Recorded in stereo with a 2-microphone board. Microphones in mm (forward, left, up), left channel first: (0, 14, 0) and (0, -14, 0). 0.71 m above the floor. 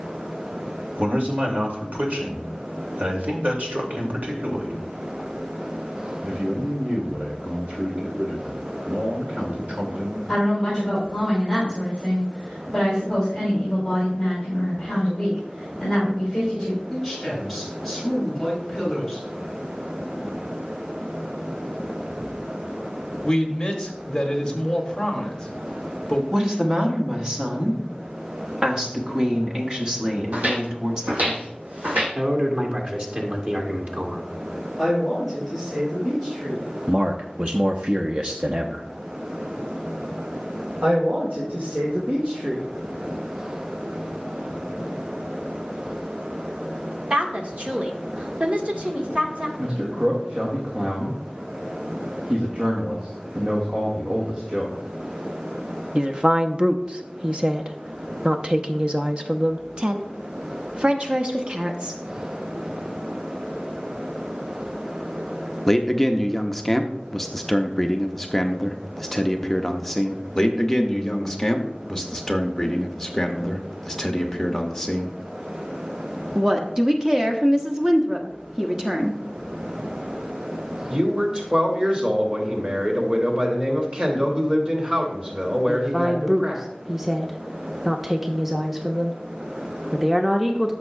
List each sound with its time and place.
1.0 s a man speaking: 65° right (ahead or behind), 2.5 m
6.2 s a man speaking: 45° right (ahead or behind), 3 m
10.3 s a woman speaking: 10° left (ahead or behind), 5 m
16.9 s a man speaking: 5° left (ahead or behind), 4 m
23.2 s a man speaking: 25° left (ahead or behind), 1.6 m
26.3 s a woman speaking: 25° right (ahead or behind), 1.5 m
30.3 s footsteps: 65° right (ahead or behind), 1.7 m; by 32.0 s 75° right (ahead or behind), 2.5 m
32.1 s a man speaking: 50° right (ahead or behind), 2.0 m
34.8 s a man speaking: 5° right (ahead or behind), 4.5 m
36.9 s a man speaking: 45° right (ahead or behind), 0.6 m
40.8 s a man speaking: 70° right (ahead or behind), 1.7 m
47.1 s a woman speaking: 50° right (ahead or behind), 1.4 m
49.6 s a man speaking: 35° right (ahead or behind), 1.6 m
56.0 s a woman speaking: 40° right (ahead or behind), 0.6 m
59.8 s a woman speaking: 40° right (ahead or behind), 0.9 m
65.7 s a man speaking: 10° left (ahead or behind), 0.6 m
70.3 s a man speaking: 15° left (ahead or behind), 1.1 m
76.3 s a woman speaking: 25° right (ahead or behind), 1.1 m
80.9 s a man speaking: 45° right (ahead or behind), 2.5 m
85.7 s a woman speaking: 15° right (ahead or behind), 0.7 m